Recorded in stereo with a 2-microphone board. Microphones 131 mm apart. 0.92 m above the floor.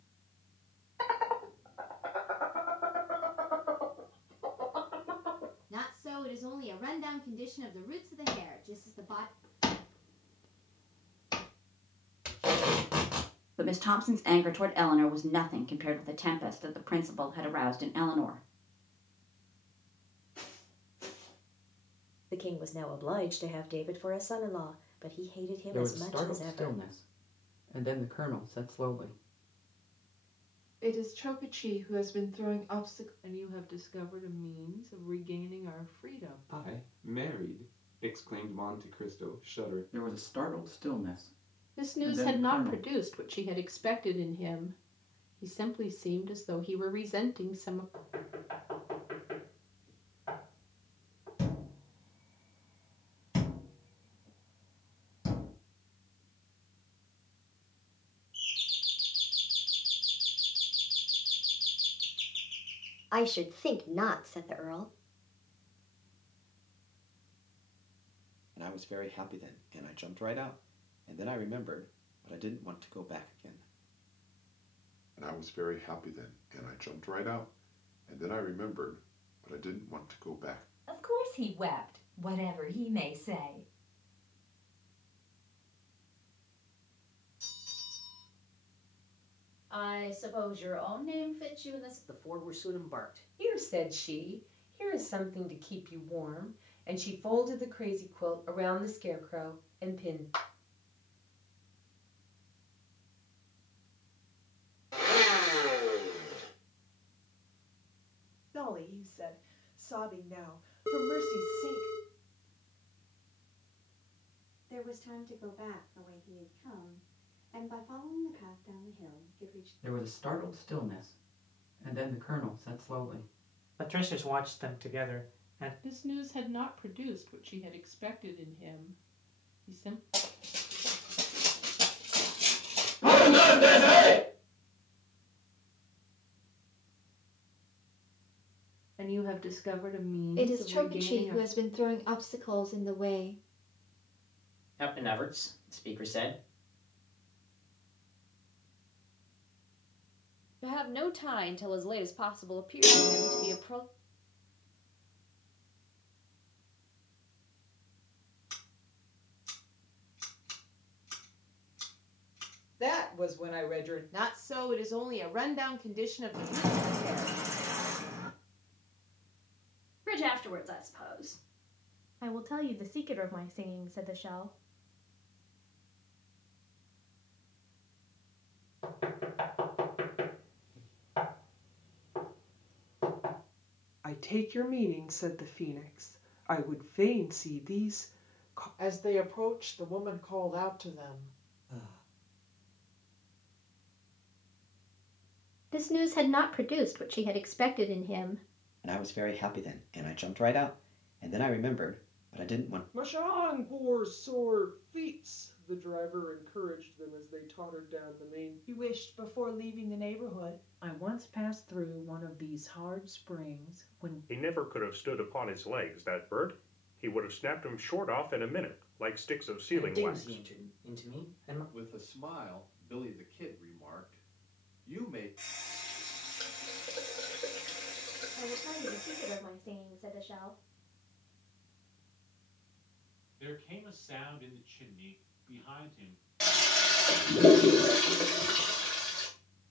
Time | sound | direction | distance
1.0 | laughter | 20° right (ahead or behind) | 0.6 m
5.7 | a woman speaking | 20° right (ahead or behind) | 1.6 m
8.3 | an alarm clock | 30° left (ahead or behind) | 0.5 m
12.2 | tape being pulled | 10° right (ahead or behind) | 1.4 m
13.6 | a woman speaking | 20° right (ahead or behind) | 0.8 m
20.4 | footsteps | 10° left (ahead or behind) | 1.5 m
22.3 | a woman speaking | 15° left (ahead or behind) | 0.9 m
25.7 | a man speaking | 40° left (ahead or behind) | 1.0 m
30.8 | a woman speaking | 20° left (ahead or behind) | 2.5 m
33.2 | a woman speaking | 30° left (ahead or behind) | 1.1 m
36.5 | a man speaking | 50° right (ahead or behind) | 1.3 m
39.9 | a man speaking | 5° right (ahead or behind) | 2 m
41.8 | a woman speaking | 30° left (ahead or behind) | 1.0 m
47.9 | knocking | 25° left (ahead or behind) | 2.5 m
51.4 | a thud | 30° left (ahead or behind) | 2.5 m
58.3 | a doorbell | centre (ahead or behind) | 1.8 m
63.1 | a woman speaking | centre (ahead or behind) | 0.8 m
68.6 | a man speaking | 50° right (ahead or behind) | 0.6 m
75.2 | a man speaking | 20° left (ahead or behind) | 0.9 m
80.9 | a woman speaking | 15° right (ahead or behind) | 1.4 m
87.4 | a bell | 15° left (ahead or behind) | 3 m
89.7 | a woman speaking | 5° left (ahead or behind) | 1.9 m
92.1 | a man speaking | 20° left (ahead or behind) | 0.8 m
93.4 | a woman speaking | 10° right (ahead or behind) | 1.5 m
100.3 | a clap | 40° left (ahead or behind) | 1.3 m
104.9 | a blender | 25° left (ahead or behind) | 1.6 m
108.5 | a woman speaking | 10° left (ahead or behind) | 1.6 m
110.9 | a phone ringing | 20° right (ahead or behind) | 0.6 m
114.7 | a woman speaking | 25° left (ahead or behind) | 2.5 m
119.8 | a man speaking | 10° left (ahead or behind) | 3.5 m
123.8 | a man speaking | 15° right (ahead or behind) | 1.1 m
125.8 | a woman speaking | 60° right (ahead or behind) | 1.0 m
130.1 | running footsteps | centre (ahead or behind) | 2 m
133.0 | a shout | 35° left (ahead or behind) | 2 m
139.0 | a woman speaking | 15° left (ahead or behind) | 0.8 m
140.4 | a woman speaking | 40° left (ahead or behind) | 1.0 m
144.8 | a man speaking | 20° left (ahead or behind) | 2 m
150.6 | a woman speaking | 40° left (ahead or behind) | 0.5 m
152.8 | a chime | 60° left (ahead or behind) | 0.5 m
158.5 | scissors | 25° left (ahead or behind) | 3.5 m
162.8 | a woman speaking | 25° left (ahead or behind) | 1.5 m
164.1 | a woman speaking | 20° right (ahead or behind) | 0.9 m
166.3 | keys jangling | 20° right (ahead or behind) | 0.5 m
170.1 | a woman speaking | 5° right (ahead or behind) | 2 m
172.2 | a woman speaking | 20° right (ahead or behind) | 0.6 m
178.8 | knocking | 40° left (ahead or behind) | 1.1 m
184.0 | a woman speaking | 20° left (ahead or behind) | 0.6 m
188.8 | a woman speaking | 35° left (ahead or behind) | 2 m
191.7 | breathing | 5° right (ahead or behind) | 1.7 m
195.7 | a woman speaking | 15° left (ahead or behind) | 0.7 m
198.8 | a man speaking | 60° left (ahead or behind) | 0.8 m
202.9 | a woman speaking | 50° right (ahead or behind) | 0.8 m
208.7 | a woman speaking | 35° left (ahead or behind) | 1.3 m
210.8 | a woman speaking | 5° right (ahead or behind) | 0.7 m
214.3 | a man speaking | 15° left (ahead or behind) | 0.7 m
219.7 | a man speaking | 35° left (ahead or behind) | 3 m
221.7 | a man speaking | 20° left (ahead or behind) | 2.5 m
225.4 | a running tap | 35° left (ahead or behind) | 1.5 m
228.4 | a woman speaking | 30° left (ahead or behind) | 3 m
233.4 | a man speaking | 10° left (ahead or behind) | 2.5 m
236.4 | a toilet flushing | centre (ahead or behind) | 1.7 m